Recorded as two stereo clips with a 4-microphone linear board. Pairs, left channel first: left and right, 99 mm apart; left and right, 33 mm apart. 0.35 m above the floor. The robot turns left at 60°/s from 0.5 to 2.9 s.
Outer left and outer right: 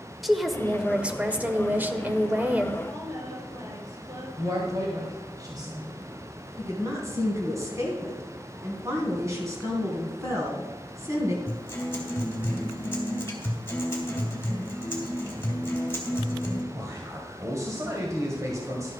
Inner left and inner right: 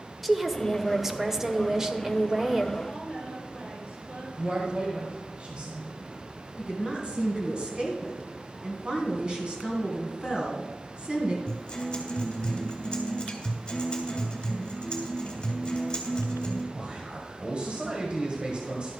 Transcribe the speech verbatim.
She has never expressed any wish in any way, and... You are Cleveland, she said. He did not seem to escape it, and finally she stumbled and fell, sending... Why, our whole society is based on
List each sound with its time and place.
0.2 s a woman speaking: centre (ahead or behind), 0.8 m; by 2.7 s 15° right (ahead or behind), 0.8 m
2.8 s a woman speaking: 45° right (ahead or behind), 5 m
4.4 s a man speaking: 40° right (ahead or behind), 1.9 m
6.6 s a woman speaking: 30° right (ahead or behind), 3.5 m
11.5 s a guitar: 25° left (ahead or behind), 2 m
16.7 s a man speaking: 35° right (ahead or behind), 1.9 m